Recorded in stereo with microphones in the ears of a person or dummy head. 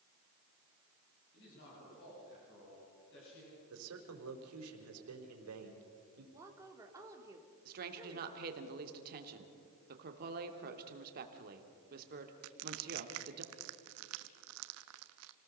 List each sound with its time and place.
1.3 s a man speaking: 55° left (ahead or behind), 8.5 m; by 3.6 s 60° left (ahead or behind), 10 m
3.7 s a man speaking: 85° right, 3.5 m
6.3 s a woman speaking: 15° right (ahead or behind), 2.5 m
7.7 s a woman speaking: 50° right (ahead or behind), 2.5 m
12.4 s crushing: 75° right (ahead or behind), 0.9 m